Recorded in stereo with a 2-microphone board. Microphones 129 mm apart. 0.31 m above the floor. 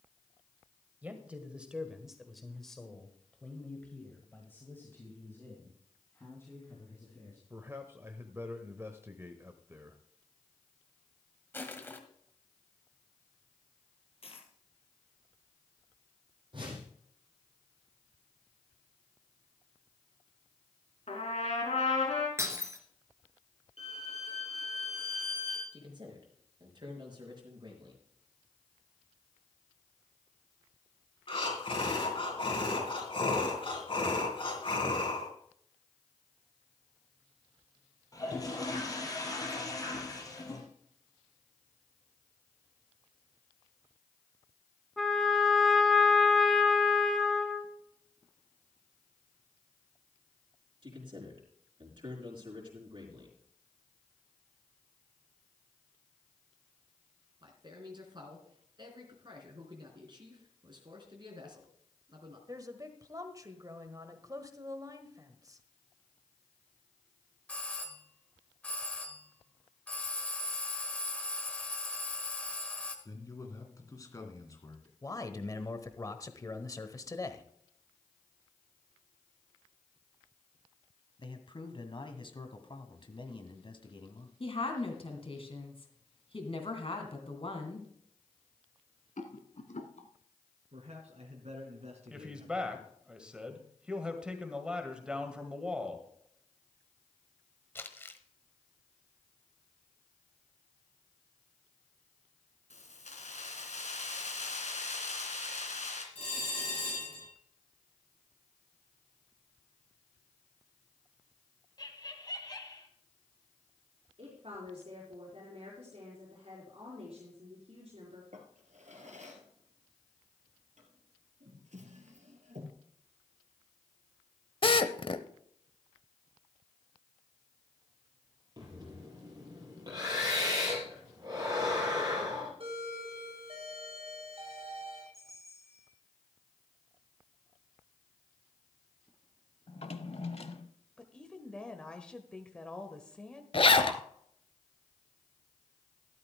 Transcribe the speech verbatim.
Yet did the disturbance that was in his soul plainly appear by the solicitude he was in, how to recover his affairs. Perhaps I had better investigate up there. She considered, and turned on Sir Richmond gravely. She considered, and turned on Sir Richmond gravely. By fair means or foul, every proprietor who could not be a chief was forced to be a vassal. Not but not. There's a big plum tree growing on it, close to the line fence. Then you will have to do Scullion's work. Why do metamorphic rocks appear on the surface today? They have proved a knotty historical problem to many in investigating law. He had no temptations. He'd never had but the one. Perhaps I had better investigate. If he's back, I said, he'll have taken the ladders down from the wall. It follows, therefore, that America stands at the head of all nations in the huge number of... But even then, I should think that all the sand...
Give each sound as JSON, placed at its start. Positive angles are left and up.
{"t": 1.0, "sound": "a man speaking", "side_deg": -15, "distance_m": 1.8}
{"t": 7.5, "sound": "a man speaking", "side_deg": -20, "distance_m": 1.0}
{"t": 11.5, "sound": "crushing", "side_deg": 15, "distance_m": 1.6}
{"t": 14.2, "sound": "a dropped coin", "side_deg": 50, "distance_m": 2.0}
{"t": 16.5, "sound": "a whoosh", "side_deg": -40, "distance_m": 4.0}
{"t": 21.1, "sound": "a trumpet", "side_deg": 70, "distance_m": 4.5}
{"t": 22.4, "sound": "breaking glass", "side_deg": -20, "distance_m": 1.9}
{"t": 23.8, "sound": "a violin", "side_deg": 55, "distance_m": 4.5}
{"t": 25.7, "sound": "a man speaking", "side_deg": -35, "distance_m": 5.5}
{"t": 31.3, "sound": "breathing", "side_deg": 45, "distance_m": 3.5}
{"t": 38.1, "sound": "a toilet flushing", "side_deg": 30, "distance_m": 3.0}
{"t": 45.0, "sound": "a trumpet", "side_deg": 0, "distance_m": 2.0}
{"t": 50.8, "sound": "a man speaking", "side_deg": -45, "distance_m": 4.5}
{"t": 57.4, "sound": "a man speaking", "side_deg": -40, "distance_m": 3.0}
{"t": 62.5, "sound": "a woman speaking", "side_deg": -30, "distance_m": 1.2}
{"t": 67.5, "sound": "a doorbell", "side_deg": 10, "distance_m": 1.8}
{"t": 73.0, "sound": "a man speaking", "side_deg": 25, "distance_m": 3.0}
{"t": 75.0, "sound": "a man speaking", "side_deg": 30, "distance_m": 1.2}
{"t": 81.2, "sound": "a man speaking", "side_deg": 45, "distance_m": 1.8}
{"t": 84.4, "sound": "a woman speaking", "side_deg": 50, "distance_m": 2.5}
{"t": 89.2, "sound": "a rattle", "side_deg": 75, "distance_m": 1.5}
{"t": 90.7, "sound": "a man speaking", "side_deg": -65, "distance_m": 3.0}
{"t": 92.1, "sound": "a man speaking", "side_deg": -10, "distance_m": 1.9}
{"t": 97.8, "sound": "crumpling", "side_deg": 15, "distance_m": 1.2}
{"t": 102.7, "sound": "keys jangling", "side_deg": 70, "distance_m": 2.5}
{"t": 106.2, "sound": "a bell", "side_deg": 60, "distance_m": 7.5}
{"t": 111.8, "sound": "laughter", "side_deg": 35, "distance_m": 1.9}
{"t": 114.2, "sound": "a woman speaking", "side_deg": -50, "distance_m": 5.0}
{"t": 118.3, "sound": "a drawer", "side_deg": -70, "distance_m": 2.5}
{"t": 124.6, "sound": "a drill", "side_deg": 45, "distance_m": 0.7}
{"t": 128.6, "sound": "breathing", "side_deg": -35, "distance_m": 5.5}
{"t": 132.6, "sound": "a doorbell", "side_deg": -45, "distance_m": 5.5}
{"t": 135.1, "sound": "a bell", "side_deg": 30, "distance_m": 7.0}
{"t": 139.7, "sound": "a drawer", "side_deg": 55, "distance_m": 0.8}
{"t": 141.0, "sound": "a woman speaking", "side_deg": 5, "distance_m": 1.1}
{"t": 143.5, "sound": "a zipper", "side_deg": 50, "distance_m": 0.9}